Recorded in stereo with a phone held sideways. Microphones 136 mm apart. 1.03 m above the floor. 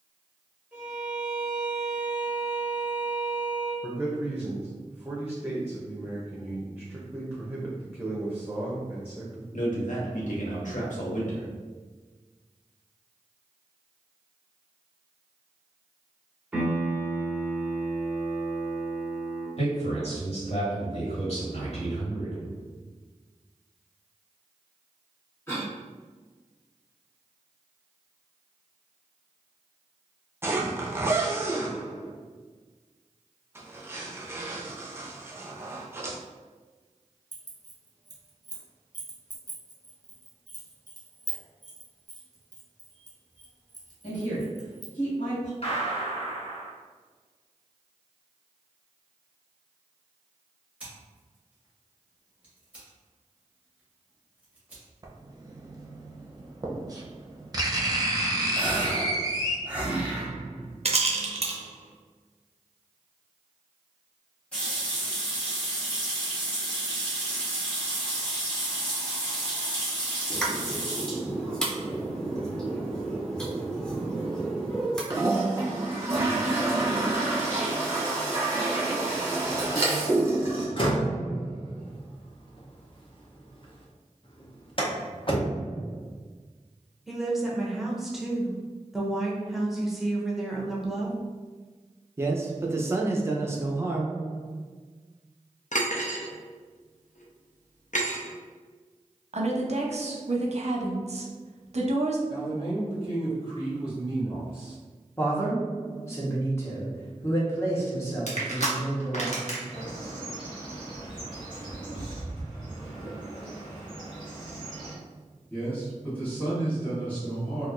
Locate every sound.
0.7 s a violin: 10° right (ahead or behind), 1.3 m
3.8 s a man speaking: 10° right (ahead or behind), 0.6 m
9.5 s a man speaking: 75° left (ahead or behind), 0.8 m
16.5 s a piano: 5° right (ahead or behind), 1.4 m
19.6 s a man speaking: 50° left (ahead or behind), 2.0 m
25.5 s a cough: 20° left (ahead or behind), 1.9 m
30.4 s a zipper: 20° right (ahead or behind), 0.6 m
37.3 s keys jangling: 30° right (ahead or behind), 0.8 m
44.0 s a woman speaking: 45° left (ahead or behind), 1.3 m
45.6 s a gunshot: 45° left (ahead or behind), 0.9 m
50.8 s scissors: 10° right (ahead or behind), 1.6 m
55.0 s writing: 30° right (ahead or behind), 0.6 m
58.6 s a gasp: 10° right (ahead or behind), 0.9 m
60.9 s a rattle: 50° right (ahead or behind), 0.5 m
64.5 s a running tap: 10° left (ahead or behind), 1.9 m
70.3 s a pop: 5° left (ahead or behind), 0.6 m
75.1 s a toilet flushing: 25° right (ahead or behind), 1.0 m
80.8 s a door slam: 40° left (ahead or behind), 0.6 m
87.1 s a woman speaking: centre (ahead or behind), 0.7 m
92.2 s a man speaking: 20° right (ahead or behind), 0.5 m
95.7 s cutlery clinking: 70° left (ahead or behind), 0.5 m
99.3 s a woman speaking: 55° right (ahead or behind), 0.7 m
102.3 s a man speaking: 40° left (ahead or behind), 1.7 m
105.2 s a man speaking: 20° left (ahead or behind), 1.0 m
108.3 s crushing: 60° left (ahead or behind), 0.9 m
109.7 s a bird: 40° left (ahead or behind), 1.1 m
115.5 s a man speaking: 10° left (ahead or behind), 1.8 m